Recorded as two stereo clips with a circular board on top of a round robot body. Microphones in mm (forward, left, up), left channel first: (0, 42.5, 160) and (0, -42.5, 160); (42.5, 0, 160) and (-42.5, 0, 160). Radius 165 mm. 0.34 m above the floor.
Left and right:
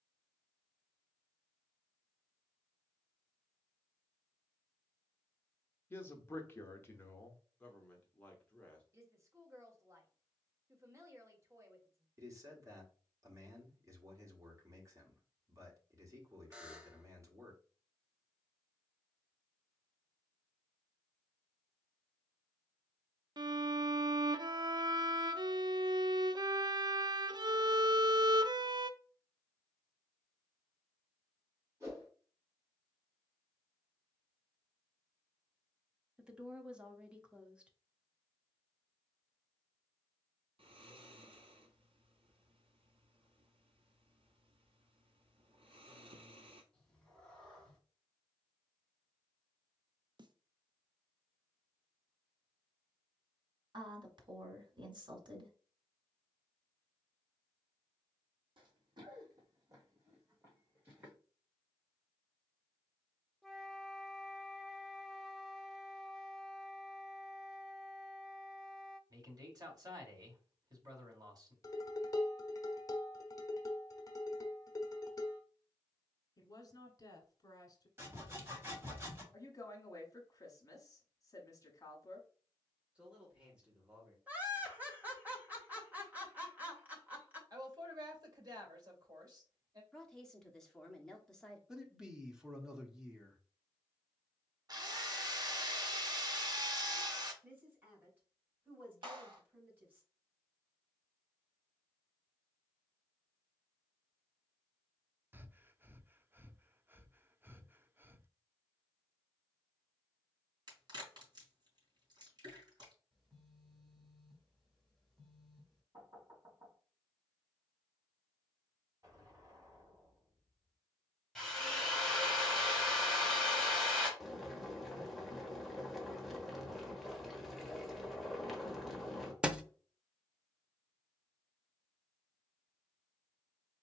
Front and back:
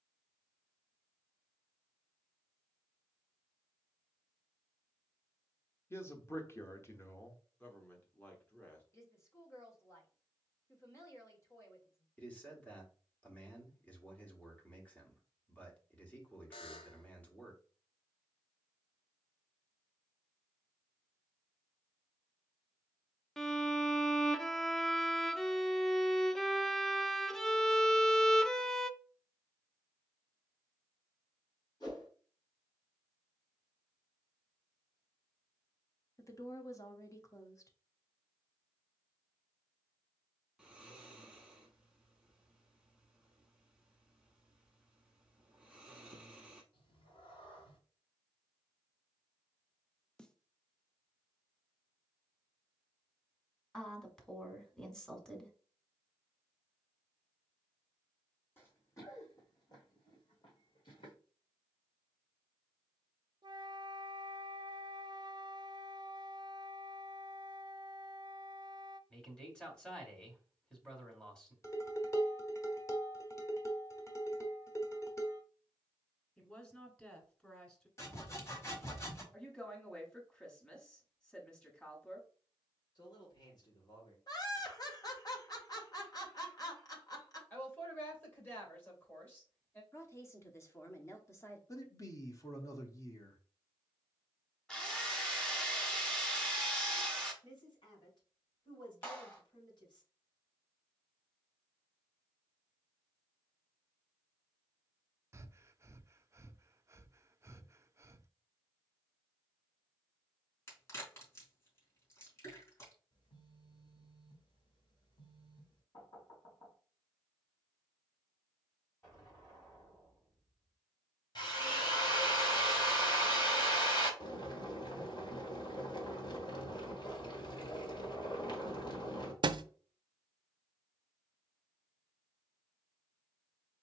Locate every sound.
5.9 s a man speaking: 40° left, 1.2 m
7.6 s a man speaking: 45° left, 1.1 m
8.9 s a woman speaking: 45° right, 1.9 m
12.2 s a man speaking: 65° right, 2.0 m
16.5 s a buzzer: 10° right, 0.5 m
23.4 s a violin: 85° right, 0.5 m
31.8 s a whoosh: 35° right, 3 m
36.2 s a woman speaking: 20° right, 1.1 m
40.6 s snoring: 100° right, 0.9 m
46.7 s a cat meowing: 10° left, 1.5 m
50.2 s a snare drum: 80° right, 0.7 m
53.7 s a woman speaking: 80° right, 1.9 m
58.6 s running footsteps: 65° right, 1.5 m; by 61.2 s 20° right, 2.5 m
63.4 s a flute: 175° right, 0.7 m
69.1 s a man speaking: 75° right, 2 m
71.6 s dishes clattering: 50° left, 1.3 m
76.4 s a woman speaking: 75° left, 2.0 m
78.0 s sawing: 40° right, 2 m
79.3 s a woman speaking: 75° left, 1.5 m
83.0 s a man speaking: 15° right, 2.5 m
84.3 s laughter: 25° right, 2 m
87.5 s a woman speaking: 60° right, 2.5 m
89.9 s a woman speaking: 10° left, 1.5 m
91.7 s a man speaking: 10° right, 1.5 m
94.7 s a drill: 75° right, 1.6 m
97.4 s a woman speaking: 25° right, 3 m
99.0 s a clap: 65° right, 2 m
105.3 s breathing: 145° right, 0.6 m
110.7 s a crack: 55° right, 3.5 m
113.1 s a phone buzzing: straight ahead, 2.5 m
115.9 s knocking: 40° right, 3 m
119.0 s an explosion: 50° right, 2.5 m
121.3 s a drill: 5° left, 2.5 m
124.2 s boiling: straight ahead, 1.5 m
129.4 s a thud: 170° right, 0.6 m